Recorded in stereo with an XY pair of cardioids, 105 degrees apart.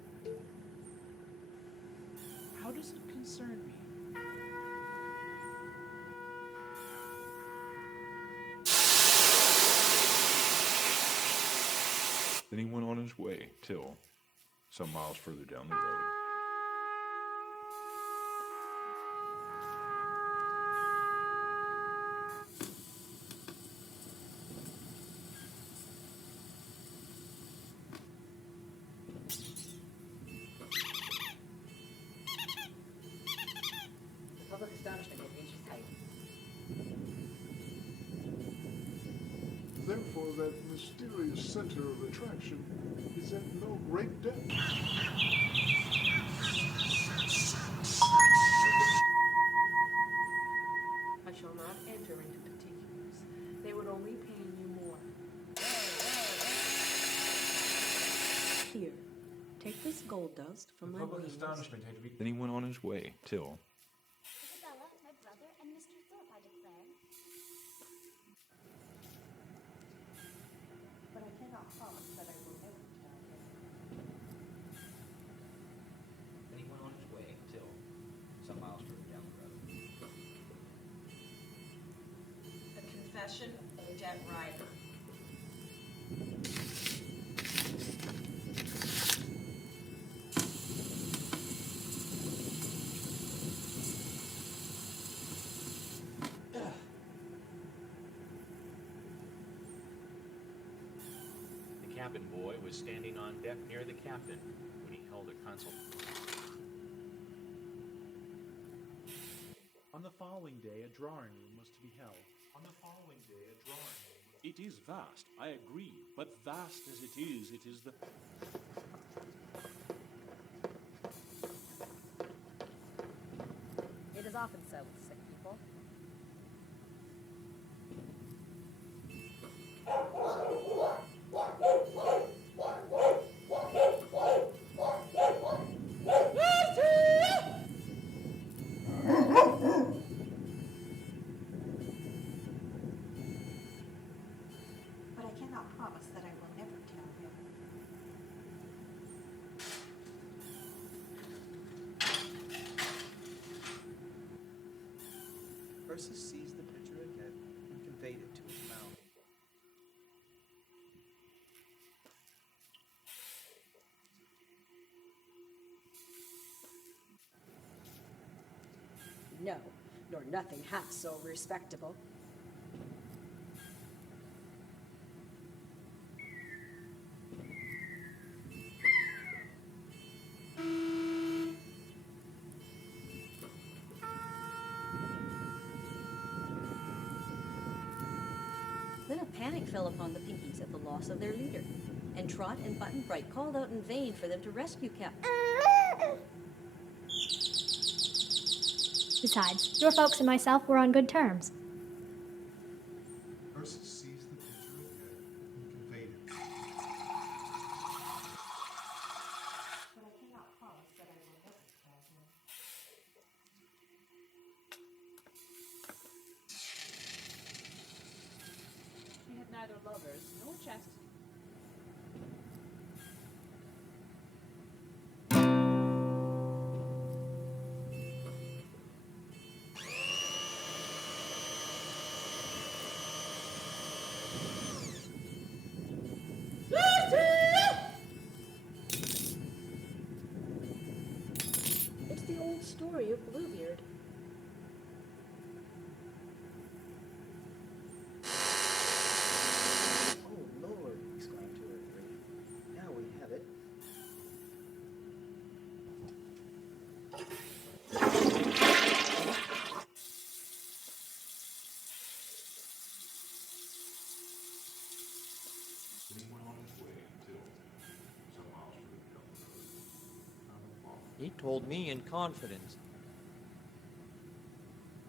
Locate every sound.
0.2 s a cowbell: 55° left, 0.7 m
2.5 s a man speaking: 20° left, 1.9 m
4.1 s a trumpet: 55° left, 5 m
8.7 s a hiss: 50° right, 0.7 m
12.5 s a man speaking: straight ahead, 1.3 m
15.7 s a trumpet: 15° right, 1.4 m
22.6 s a running tap: 70° left, 1.2 m
29.3 s a clunk: 25° left, 3.5 m
30.7 s a squeak: 50° left, 0.7 m
34.4 s a man speaking: 60° left, 4.5 m
39.8 s a man speaking: 70° left, 3 m
44.5 s a bird: 15° right, 0.7 m
48.0 s a bell: 10° right, 0.6 m
51.3 s a woman speaking: 40° left, 4 m
55.6 s a drill: 40° left, 6 m
58.7 s a woman speaking: 40° right, 1.7 m
60.8 s a man speaking: 70° left, 7 m
62.2 s a man speaking: straight ahead, 0.7 m
64.4 s a woman speaking: 50° left, 6 m
71.1 s a woman speaking: 50° left, 7.5 m
76.5 s a man speaking: 70° left, 6.5 m
82.8 s a woman speaking: 50° left, 10 m
86.4 s tearing paper: straight ahead, 1.6 m
90.3 s a running tap: 15° right, 1.1 m
96.5 s a gasp: 45° left, 5.5 m
101.8 s a man speaking: 5° right, 3 m
105.9 s a pop: 55° left, 9.5 m
109.9 s a man speaking: 10° left, 1.2 m
112.5 s a man speaking: 55° left, 8.5 m
114.4 s a man speaking: 70° right, 1.1 m
118.0 s running footsteps: 10° right, 3.5 m
124.1 s a woman speaking: 60° left, 0.6 m
129.9 s a dog barking: 60° left, 9.5 m
136.3 s a scream: 35° right, 0.8 m
138.8 s a dog barking: 45° left, 2 m
145.2 s a woman speaking: 50° left, 7.5 m
149.6 s dishes clattering: 60° left, 10 m
155.9 s a man speaking: 25° right, 2.0 m
162.7 s dripping: 25° left, 5 m
169.3 s a woman speaking: straight ahead, 3 m
176.2 s a bird: 55° left, 8 m
180.6 s an alarm: 65° left, 8.5 m
184.0 s a trumpet: 55° right, 1.9 m
189.1 s a woman speaking: 20° left, 1.9 m
195.2 s a baby crying: 70° right, 0.7 m
197.1 s a doorbell: 20° right, 1.9 m
199.2 s a woman speaking: 40° right, 1.1 m
203.5 s a man speaking: 45° left, 8 m
206.3 s a running tap: 50° left, 5.5 m
209.9 s a woman speaking: 70° left, 9.5 m
214.7 s chopping: 60° left, 1.6 m
216.5 s frying: 50° left, 6 m
219.3 s a woman speaking: 20° left, 2.5 m
225.3 s a guitar: 15° left, 1.0 m
229.8 s a blender: 15° left, 2 m
236.7 s a scream: 40° right, 3.5 m
238.9 s cutlery clinking: straight ahead, 0.5 m
242.1 s a woman speaking: 5° right, 4 m
248.2 s a drill: 20° right, 1.1 m
250.2 s a man speaking: 30° left, 5 m
255.9 s a toilet flushing: 35° right, 0.5 m
259.9 s a running tap: 45° left, 3 m
266.1 s a man speaking: 55° left, 9 m
271.2 s a man speaking: 25° left, 1.0 m